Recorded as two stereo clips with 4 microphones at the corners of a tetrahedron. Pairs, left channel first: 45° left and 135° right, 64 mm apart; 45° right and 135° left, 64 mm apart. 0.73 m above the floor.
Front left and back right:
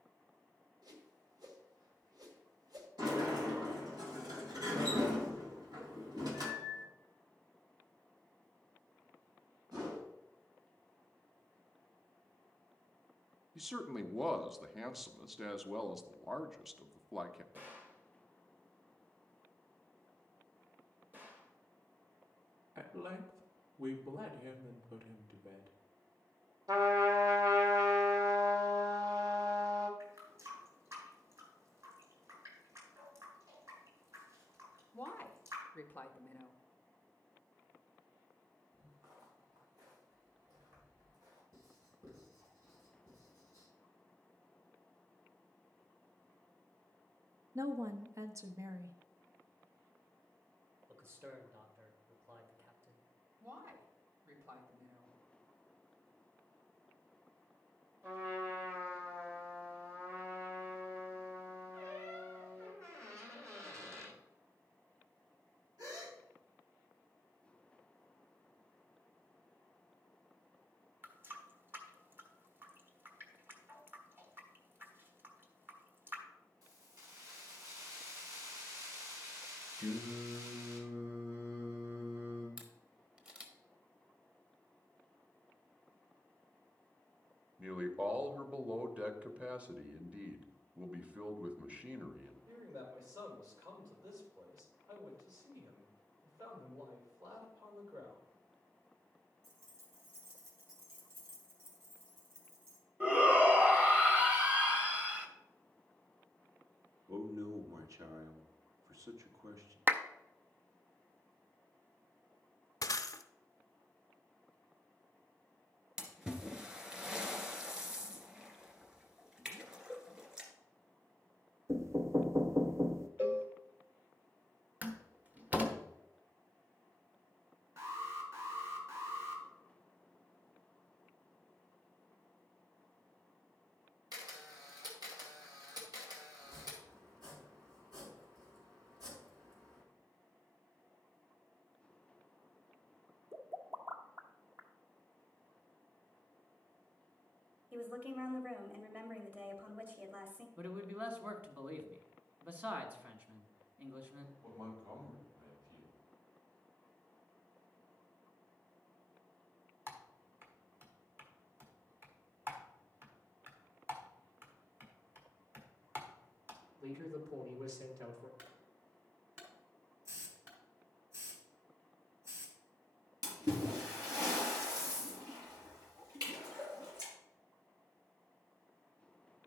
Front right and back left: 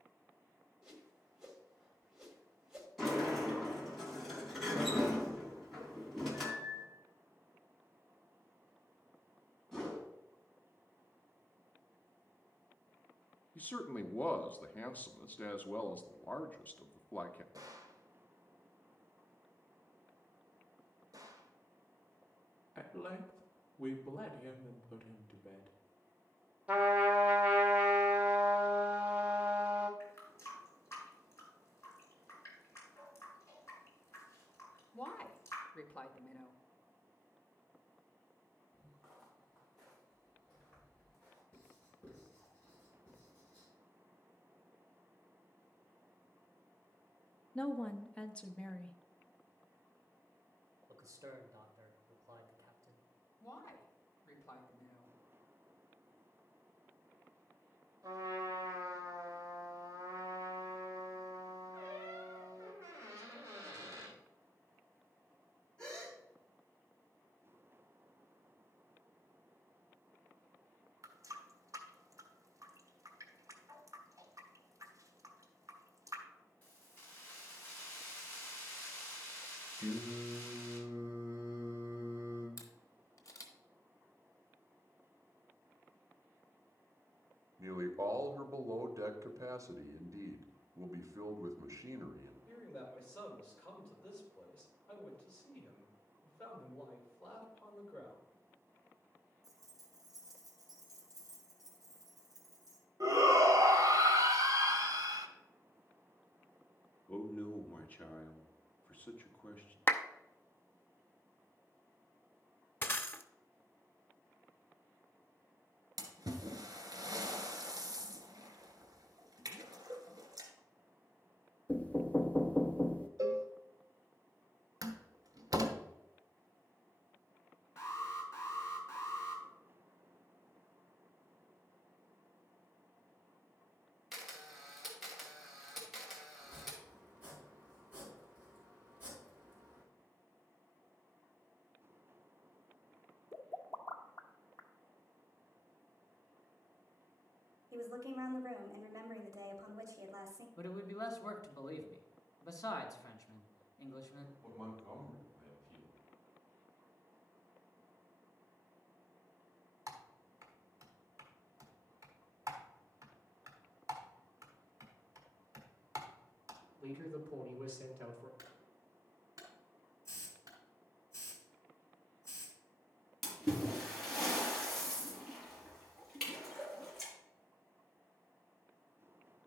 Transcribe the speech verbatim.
He certainly was the handsomest as well as the largest of the flycatchers. At length, we bled him and put him to bed. Why? Replied the minnow. No one answered Mary. Look astern, doctor, replied the captain. Why? Replied the minnow. Nearly all her below-deck capacity, indeed, will be filled with machinery. And hearing that my son was come to this place, I went to see him, and found him lying flat upon the ground. Oh no, my child, for such a question. He was looking round the room and remembering the day upon which he had last seen. But it would be less work to believe me. Besides, Frenchman, Englishman. What Montgomery may appeal. Later, the pony was sent out for.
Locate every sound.
0.8 s a whoosh: 145° right, 1.6 m
3.0 s a sliding door: 135° right, 2.5 m
9.7 s a whoosh: 130° right, 4 m
13.6 s a man speaking: 50° right, 0.7 m
17.5 s a gunshot: 165° left, 1.4 m
22.8 s a woman speaking: 115° right, 1.5 m
26.7 s a trumpet: 155° right, 1.3 m
30.0 s a running tap: 95° right, 3.5 m
34.9 s a woman speaking: 5° left, 0.9 m
38.7 s footsteps: 130° right, 4 m; by 41.4 s 120° right, 5.5 m
41.5 s writing: 115° right, 5 m
47.5 s a woman speaking: 115° right, 0.8 m
50.9 s a man speaking: 175° left, 2 m
53.4 s a woman speaking: 90° right, 2 m
58.0 s a trumpet: 175° left, 2.5 m
61.7 s a squeak: 175° right, 3.5 m
65.8 s a gasp: 120° right, 3 m
71.0 s a running tap: 170° left, 1.2 m
76.6 s keys jangling: 110° right, 3.5 m
79.8 s singing: straight behind, 3 m
82.6 s a camera shutter: 65° right, 1.3 m
87.6 s a man speaking: 155° left, 1.1 m
92.5 s a man speaking: 115° right, 3.5 m
99.4 s keys jangling: 165° left, 2.5 m
103.0 s a shout: 160° left, 1.5 m
107.1 s a man speaking: 110° right, 1.2 m
109.9 s a clap: 85° right, 0.7 m
112.8 s breaking glass: 15° left, 0.7 m
116.0 s a splash: 150° left, 2 m
121.7 s knocking: 105° right, 0.6 m
123.2 s a cowbell: 170° left, 1.3 m
124.8 s a door slam: 160° left, 1.0 m
127.8 s an alarm: 95° right, 3 m
134.1 s a camera shutter: 140° right, 2.5 m
136.4 s chopping: 155° right, 4.5 m
143.3 s a pop: 85° right, 0.9 m
147.7 s a woman speaking: 165° left, 1.7 m
150.6 s a man speaking: 75° right, 1.5 m
154.4 s a man speaking: 125° right, 5 m
159.9 s typing on a keyboard: 175° left, 1.4 m
166.8 s a man speaking: 160° right, 2 m
168.4 s a clunk: 170° left, 3.5 m
170.1 s a hiss: 90° right, 2 m
173.2 s a splash: 130° right, 4.5 m